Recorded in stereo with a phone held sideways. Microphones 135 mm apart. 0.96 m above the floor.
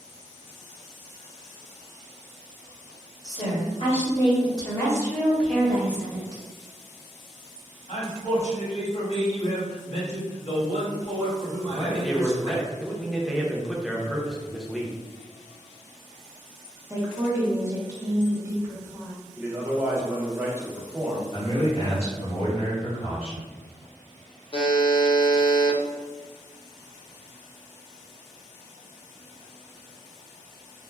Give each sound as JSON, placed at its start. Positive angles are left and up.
{"t": 3.2, "sound": "a woman speaking", "side_deg": 50, "distance_m": 1.6}
{"t": 7.9, "sound": "a man speaking", "side_deg": 50, "distance_m": 1.7}
{"t": 11.6, "sound": "a man speaking", "side_deg": 0, "distance_m": 0.5}
{"t": 16.9, "sound": "a woman speaking", "side_deg": -20, "distance_m": 0.7}
{"t": 19.4, "sound": "a man speaking", "side_deg": -15, "distance_m": 0.6}
{"t": 21.3, "sound": "a man speaking", "side_deg": 45, "distance_m": 1.3}
{"t": 24.5, "sound": "a buzzer", "side_deg": 40, "distance_m": 0.5}